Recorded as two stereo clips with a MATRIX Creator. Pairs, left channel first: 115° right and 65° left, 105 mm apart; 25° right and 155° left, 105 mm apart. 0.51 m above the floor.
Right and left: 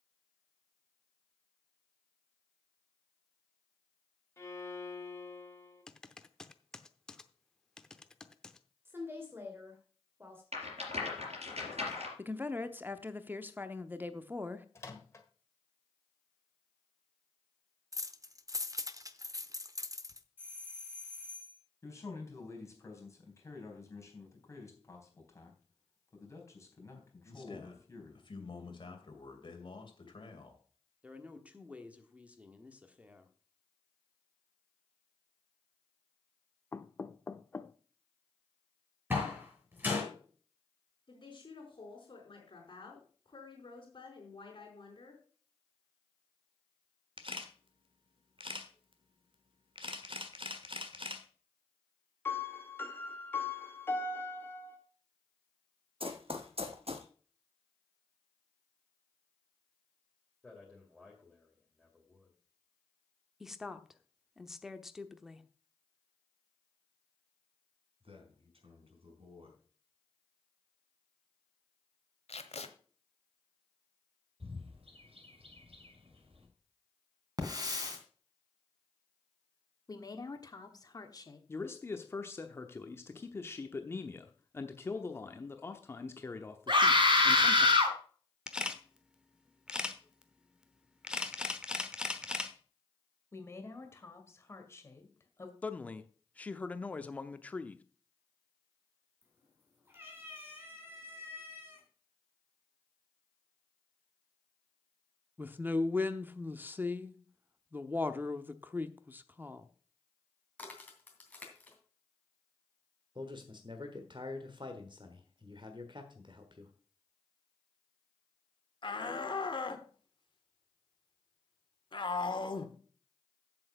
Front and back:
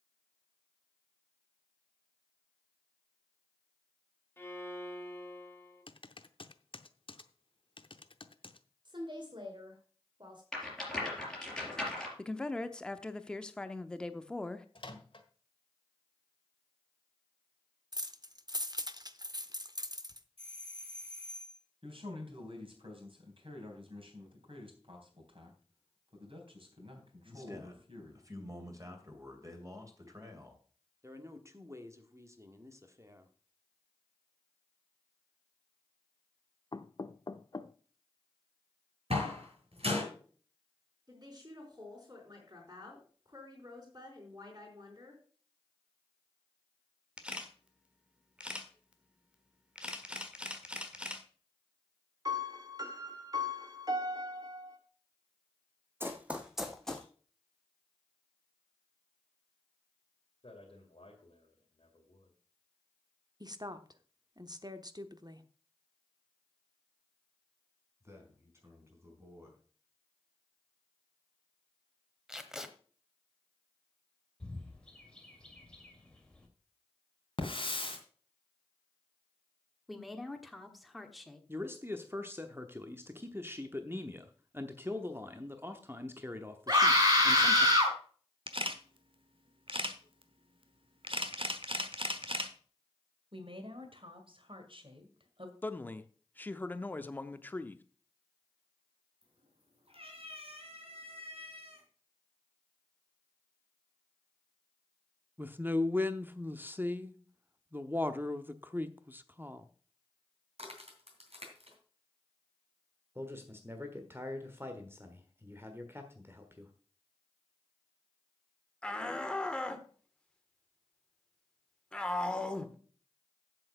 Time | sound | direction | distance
4.4 | a violin | 75° right | 1.6 m
5.9 | typing on a keyboard | 30° right | 0.7 m
8.8 | a woman speaking | 130° left | 2 m
10.5 | a rattle | 65° left | 4.5 m
12.2 | a woman speaking | 45° left | 0.7 m
14.8 | a microwave | 50° right | 1.6 m
17.9 | keys jangling | 115° left | 0.6 m
20.4 | a doorbell | 135° left | 7 m
21.8 | a man speaking | 175° right | 3.5 m
27.2 | a man speaking | 150° right | 2.5 m
31.0 | a woman speaking | 130° left | 1.3 m
36.7 | knocking | 55° right | 0.5 m
39.1 | a door slam | 140° left | 7 m
41.1 | a woman speaking | 150° right | 4 m
47.2 | a camera shutter | 80° left | 1.5 m
52.2 | a piano | 175° right | 1.4 m
56.0 | running footsteps | 90° left | 1.4 m
60.4 | a man speaking | 20° right | 2.5 m
63.4 | a woman speaking | 150° left | 0.9 m
68.0 | a man speaking | 95° left | 4.5 m
72.3 | tape being pulled | 115° right | 1.0 m
74.4 | a bird | 60° left | 2 m
77.4 | a hiss | 15° left | 2.5 m
79.9 | a woman speaking | 115° right | 1.4 m
81.5 | a man speaking | 155° right | 0.8 m
86.7 | a scream | 110° left | 4.5 m
88.5 | a camera shutter | 145° left | 1.0 m
93.3 | a woman speaking | 175° right | 1.9 m
95.6 | a man speaking | 60° right | 0.7 m
99.2 | a cat meowing | 135° left | 3 m
105.4 | a man speaking | 115° left | 0.7 m
110.6 | a crack | 170° left | 3 m
113.2 | a man speaking | 95° left | 1.3 m
118.8 | a shout | 100° right | 1.5 m